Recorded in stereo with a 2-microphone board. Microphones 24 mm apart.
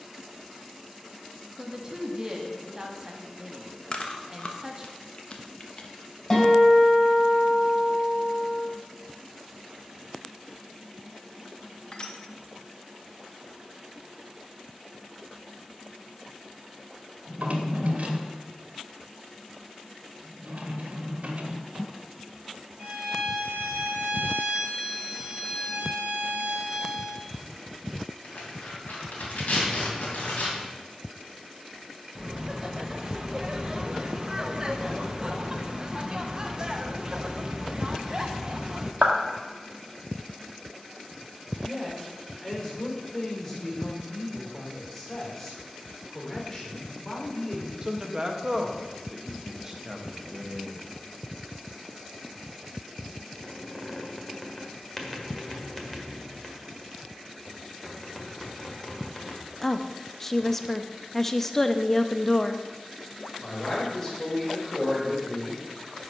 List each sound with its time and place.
1.6 s a woman speaking: 25° right (ahead or behind), 1.6 m
3.9 s chewing: 45° left (ahead or behind), 1.0 m
6.3 s a guitar: 25° left (ahead or behind), 4 m
11.9 s crushing: 35° left (ahead or behind), 1.0 m
17.3 s a drawer: 65° right (ahead or behind), 1.2 m
22.8 s a violin: 20° right (ahead or behind), 4.5 m
28.2 s tearing paper: 85° left, 2.5 m
32.1 s laughter: 25° right (ahead or behind), 0.7 m
39.0 s a clap: 75° right (ahead or behind), 1.2 m
41.6 s a man speaking: 25° left (ahead or behind), 3 m
47.8 s a man speaking: 20° right (ahead or behind), 1.2 m
53.4 s a squeak: 10° left (ahead or behind), 1.5 m
59.6 s a woman speaking: 15° left (ahead or behind), 0.6 m
63.4 s a man speaking: 25° left (ahead or behind), 4 m